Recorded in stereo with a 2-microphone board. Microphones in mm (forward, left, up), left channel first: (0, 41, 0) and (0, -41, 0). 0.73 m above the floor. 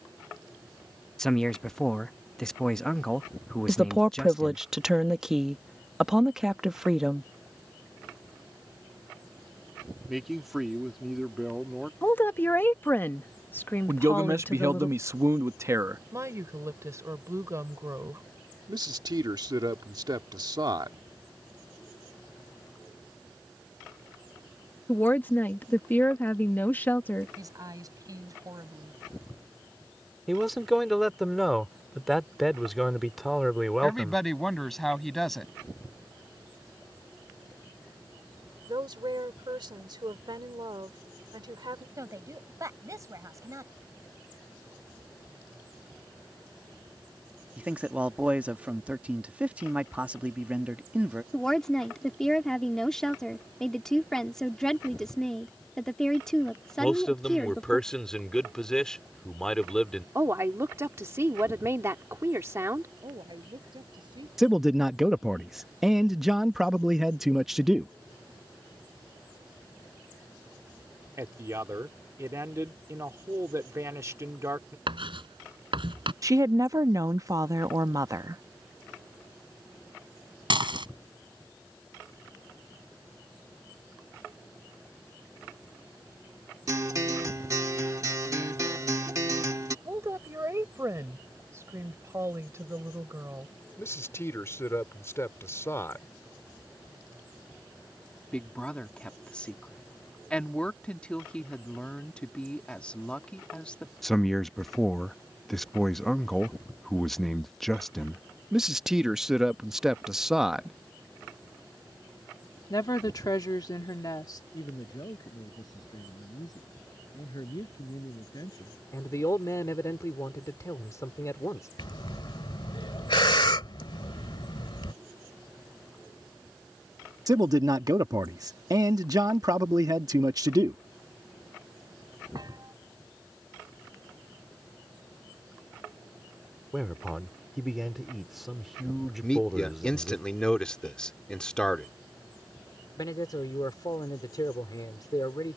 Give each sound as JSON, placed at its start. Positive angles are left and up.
{"t": 1.2, "sound": "a man speaking", "side_deg": 10}
{"t": 3.7, "sound": "a woman speaking", "side_deg": -5}
{"t": 10.1, "sound": "a man speaking", "side_deg": 0}
{"t": 12.0, "sound": "a woman speaking", "side_deg": 25}
{"t": 13.9, "sound": "a man speaking", "side_deg": -35}
{"t": 16.1, "sound": "a woman speaking", "side_deg": -35}
{"t": 18.7, "sound": "a man speaking", "side_deg": -55}
{"t": 24.9, "sound": "a woman speaking", "side_deg": 25}
{"t": 27.4, "sound": "a woman speaking", "side_deg": -45}
{"t": 30.3, "sound": "a man speaking", "side_deg": 0}
{"t": 33.8, "sound": "a woman speaking", "side_deg": 5}
{"t": 38.7, "sound": "a woman speaking", "side_deg": -65}
{"t": 42.0, "sound": "a woman speaking", "side_deg": -40}
{"t": 47.6, "sound": "a man speaking", "side_deg": -15}
{"t": 51.3, "sound": "a woman speaking", "side_deg": 5}
{"t": 56.8, "sound": "a man speaking", "side_deg": 10}
{"t": 60.1, "sound": "a woman speaking", "side_deg": -35}
{"t": 63.0, "sound": "a woman speaking", "side_deg": -65}
{"t": 64.4, "sound": "a man speaking", "side_deg": -5}
{"t": 71.2, "sound": "a man speaking", "side_deg": -35}
{"t": 74.9, "sound": "writing", "side_deg": -80}
{"t": 76.2, "sound": "a woman speaking", "side_deg": -40}
{"t": 80.5, "sound": "dishes clattering", "side_deg": -75}
{"t": 86.7, "sound": "a guitar", "side_deg": -40}
{"t": 89.8, "sound": "a woman speaking", "side_deg": -35}
{"t": 93.8, "sound": "a man speaking", "side_deg": 35}
{"t": 98.3, "sound": "a woman speaking", "side_deg": 15}
{"t": 104.0, "sound": "a man speaking", "side_deg": 5}
{"t": 108.5, "sound": "a man speaking", "side_deg": -5}
{"t": 112.7, "sound": "a woman speaking", "side_deg": 50}
{"t": 114.5, "sound": "a man speaking", "side_deg": 50}
{"t": 118.9, "sound": "a man speaking", "side_deg": 40}
{"t": 121.8, "sound": "breathing", "side_deg": 70}
{"t": 127.3, "sound": "a man speaking", "side_deg": -45}
{"t": 132.3, "sound": "a thud", "side_deg": -50}
{"t": 136.7, "sound": "a man speaking", "side_deg": -5}
{"t": 139.2, "sound": "a man speaking", "side_deg": 10}
{"t": 143.0, "sound": "a man speaking", "side_deg": 50}